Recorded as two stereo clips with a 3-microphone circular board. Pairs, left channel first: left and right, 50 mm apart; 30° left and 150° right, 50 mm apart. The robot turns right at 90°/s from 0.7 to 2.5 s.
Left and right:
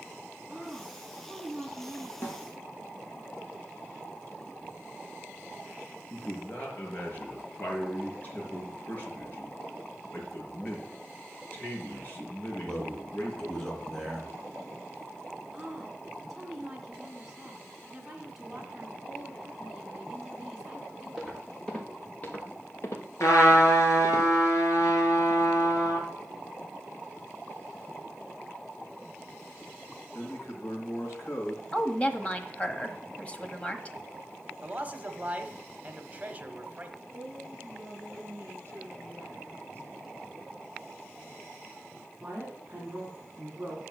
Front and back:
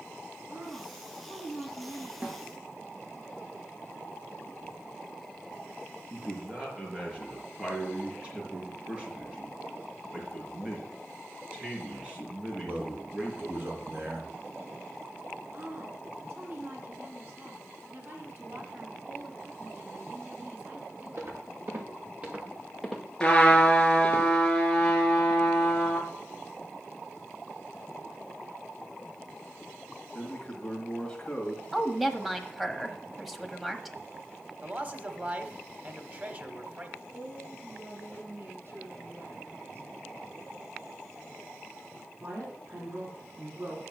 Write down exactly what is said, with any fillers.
You could not imagine a fiery, tempered personage like the myth, Katie submitting well, to a great was up there. Then we could learn Morse code. Oh, never mind her, Firstwood remarked. The losses of life and of treasure were frightful. Quiet and rope and rope.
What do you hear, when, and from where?
0.5 s a woman speaking: 30° right, 4.5 m; by 2.1 s 95° left, 4.5 m
2.2 s a snare drum: 135° left, 2.5 m; by 2.4 s 155° left, 2.5 m
6.1 s a man speaking: 145° left, 4.5 m
12.7 s a man speaking: 170° left, 3 m
15.5 s a woman speaking: 170° right, 2.5 m
21.2 s footsteps: 175° left, 2.5 m; by 24.2 s 75° left, 2.5 m
23.2 s a trumpet: 105° left, 1.9 m
30.1 s a man speaking: 105° left, 3 m
31.7 s a woman speaking: 130° left, 1.1 m
34.6 s a man speaking: 125° right, 1.1 m
37.1 s a woman speaking: 120° right, 3 m
42.2 s a woman speaking: 155° right, 2 m